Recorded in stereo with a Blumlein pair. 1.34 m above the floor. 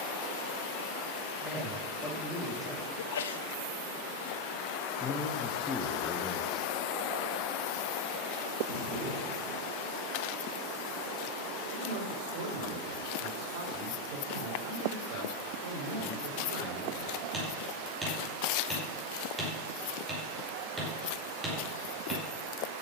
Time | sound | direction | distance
1.4 | a man speaking | straight ahead | 7 m
3.0 | a sneeze | 60° left | 1.0 m
5.0 | a man speaking | 10° left | 1.6 m
8.7 | a drawer | 45° right | 7.5 m
11.7 | a man speaking | 50° right | 4 m
17.3 | hammering | 15° right | 5 m